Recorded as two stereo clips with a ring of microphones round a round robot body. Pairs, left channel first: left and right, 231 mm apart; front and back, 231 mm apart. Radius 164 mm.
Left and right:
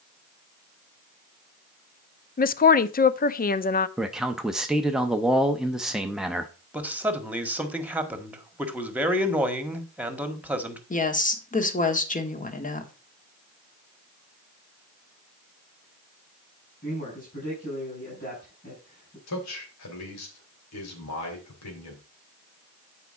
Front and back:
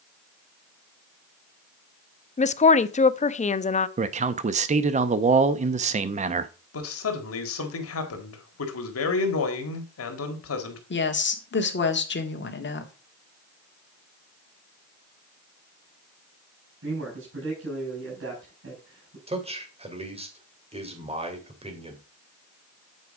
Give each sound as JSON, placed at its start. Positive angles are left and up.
{"t": 2.4, "sound": "a woman speaking", "azimuth_deg": 50, "distance_m": 0.6}
{"t": 4.0, "sound": "a man speaking", "azimuth_deg": -175, "distance_m": 0.5}
{"t": 6.7, "sound": "a man speaking", "azimuth_deg": -5, "distance_m": 1.7}
{"t": 10.9, "sound": "a woman speaking", "azimuth_deg": 35, "distance_m": 1.6}
{"t": 16.8, "sound": "a man speaking", "azimuth_deg": 155, "distance_m": 5.0}
{"t": 19.3, "sound": "a man speaking", "azimuth_deg": 115, "distance_m": 2.5}